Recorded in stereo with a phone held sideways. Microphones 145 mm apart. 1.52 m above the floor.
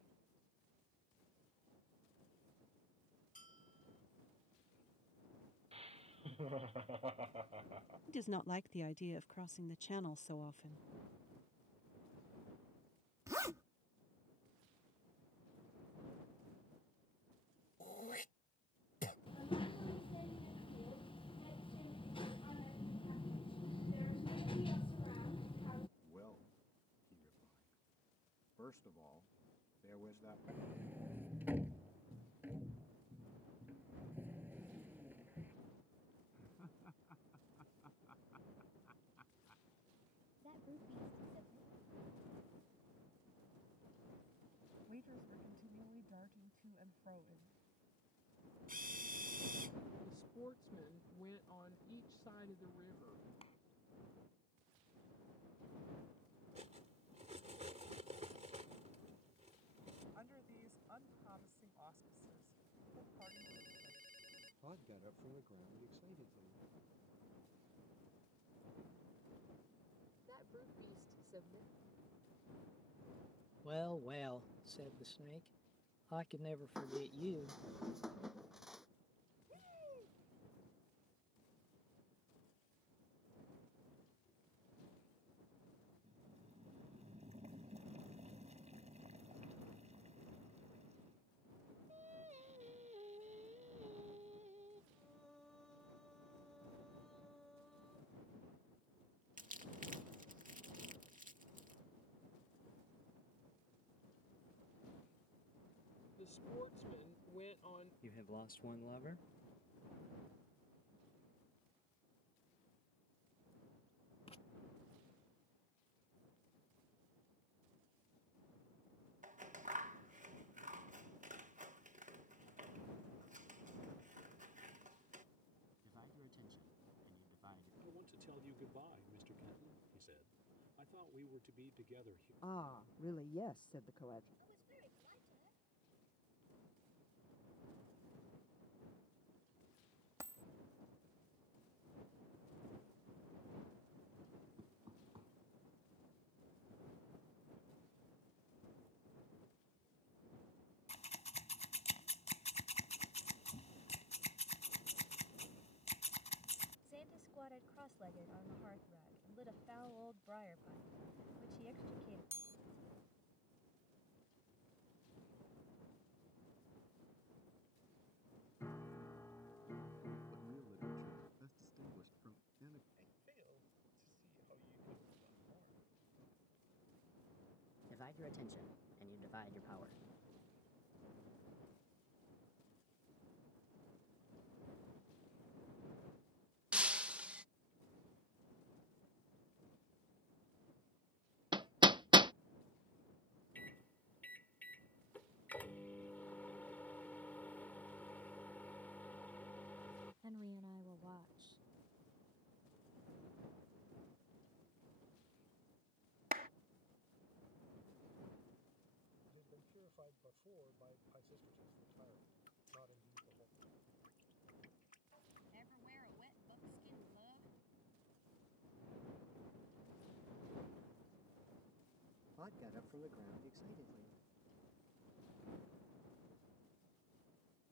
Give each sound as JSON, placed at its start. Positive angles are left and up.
{"t": 3.4, "sound": "a bell", "side_deg": 65}
{"t": 5.7, "sound": "laughter", "side_deg": -45}
{"t": 8.1, "sound": "a woman speaking", "side_deg": 55}
{"t": 13.3, "sound": "a zipper", "side_deg": -20}
{"t": 17.8, "sound": "throat clearing", "side_deg": 75}
{"t": 19.3, "sound": "a child speaking", "side_deg": 35}
{"t": 26.0, "sound": "a man speaking", "side_deg": 20}
{"t": 30.5, "sound": "a sliding door", "side_deg": -10}
{"t": 36.3, "sound": "laughter", "side_deg": 10}
{"t": 40.4, "sound": "a woman speaking", "side_deg": -55}
{"t": 44.9, "sound": "a woman speaking", "side_deg": -65}
{"t": 48.7, "sound": "a drill", "side_deg": -70}
{"t": 50.0, "sound": "a woman speaking", "side_deg": 25}
{"t": 53.4, "sound": "a clap", "side_deg": 40}
{"t": 56.5, "sound": "cutlery clinking", "side_deg": -50}
{"t": 60.1, "sound": "a woman speaking", "side_deg": -15}
{"t": 63.2, "sound": "a ringtone", "side_deg": -70}
{"t": 64.6, "sound": "a man speaking", "side_deg": -45}
{"t": 70.2, "sound": "a woman speaking", "side_deg": -25}
{"t": 73.6, "sound": "a man speaking", "side_deg": 5}
{"t": 76.8, "sound": "a squeak", "side_deg": 0}
{"t": 79.5, "sound": "a shout", "side_deg": -65}
{"t": 86.0, "sound": "boiling", "side_deg": -50}
{"t": 91.9, "sound": "singing", "side_deg": -50}
{"t": 94.9, "sound": "singing", "side_deg": 5}
{"t": 99.4, "sound": "crumpling", "side_deg": -65}
{"t": 106.2, "sound": "a woman speaking", "side_deg": 50}
{"t": 108.0, "sound": "a man speaking", "side_deg": 80}
{"t": 114.3, "sound": "writing", "side_deg": 45}
{"t": 119.2, "sound": "scissors", "side_deg": -60}
{"t": 125.8, "sound": "a man speaking", "side_deg": -30}
{"t": 127.8, "sound": "a man speaking", "side_deg": -75}
{"t": 132.4, "sound": "a woman speaking", "side_deg": 30}
{"t": 134.4, "sound": "a woman speaking", "side_deg": -65}
{"t": 140.2, "sound": "a dropped coin", "side_deg": -20}
{"t": 144.6, "sound": "knocking", "side_deg": -35}
{"t": 150.9, "sound": "scissors", "side_deg": 50}
{"t": 156.8, "sound": "a woman speaking", "side_deg": -5}
{"t": 162.3, "sound": "a chime", "side_deg": -15}
{"t": 168.6, "sound": "a piano", "side_deg": 20}
{"t": 170.3, "sound": "a man speaking", "side_deg": -25}
{"t": 173.0, "sound": "a man speaking", "side_deg": -65}
{"t": 177.9, "sound": "a man speaking", "side_deg": 20}
{"t": 186.7, "sound": "breaking glass", "side_deg": -10}
{"t": 191.5, "sound": "hammering", "side_deg": -30}
{"t": 193.6, "sound": "a microwave", "side_deg": 10}
{"t": 200.2, "sound": "a woman speaking", "side_deg": -30}
{"t": 206.3, "sound": "a clap", "side_deg": -80}
{"t": 209.3, "sound": "a man speaking", "side_deg": -40}
{"t": 212.5, "sound": "a running tap", "side_deg": 65}
{"t": 215.5, "sound": "a woman speaking", "side_deg": -70}
{"t": 222.4, "sound": "a man speaking", "side_deg": -25}